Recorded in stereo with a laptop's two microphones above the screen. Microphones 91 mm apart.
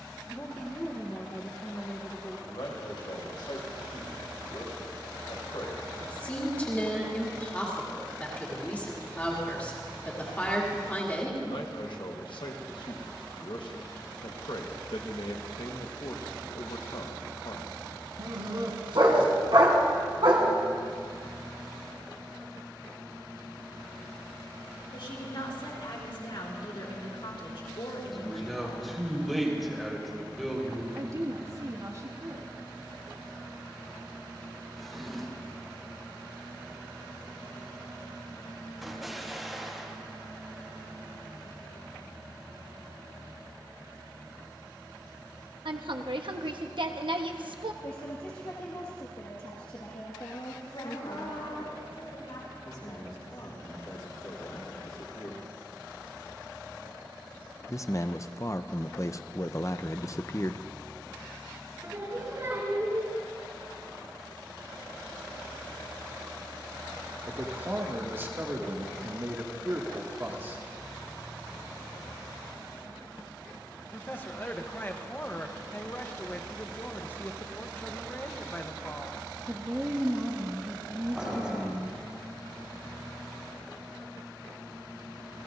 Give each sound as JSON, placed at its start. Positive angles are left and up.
{"t": 0.3, "sound": "a woman speaking", "side_deg": 30, "distance_m": 0.9}
{"t": 2.5, "sound": "a man speaking", "side_deg": 70, "distance_m": 5.0}
{"t": 6.0, "sound": "a woman speaking", "side_deg": 20, "distance_m": 2.5}
{"t": 11.4, "sound": "a man speaking", "side_deg": 70, "distance_m": 1.3}
{"t": 18.2, "sound": "a dog barking", "side_deg": -70, "distance_m": 2.5}
{"t": 24.9, "sound": "a woman speaking", "side_deg": 80, "distance_m": 3.5}
{"t": 28.1, "sound": "a man speaking", "side_deg": 0, "distance_m": 4.5}
{"t": 30.9, "sound": "a woman speaking", "side_deg": -40, "distance_m": 2.0}
{"t": 34.8, "sound": "a drawer", "side_deg": 0, "distance_m": 1.4}
{"t": 38.8, "sound": "an explosion", "side_deg": -5, "distance_m": 1.1}
{"t": 45.6, "sound": "a woman speaking", "side_deg": -75, "distance_m": 1.1}
{"t": 47.8, "sound": "a woman speaking", "side_deg": 70, "distance_m": 1.8}
{"t": 50.6, "sound": "a woman speaking", "side_deg": 75, "distance_m": 8.0}
{"t": 52.6, "sound": "a man speaking", "side_deg": 60, "distance_m": 4.0}
{"t": 57.7, "sound": "a man speaking", "side_deg": 40, "distance_m": 0.6}
{"t": 61.8, "sound": "singing", "side_deg": -35, "distance_m": 5.5}
{"t": 67.3, "sound": "a man speaking", "side_deg": -25, "distance_m": 2.0}
{"t": 73.8, "sound": "a man speaking", "side_deg": 20, "distance_m": 0.9}
{"t": 79.5, "sound": "a woman speaking", "side_deg": -10, "distance_m": 1.4}
{"t": 81.1, "sound": "boiling", "side_deg": 0, "distance_m": 5.5}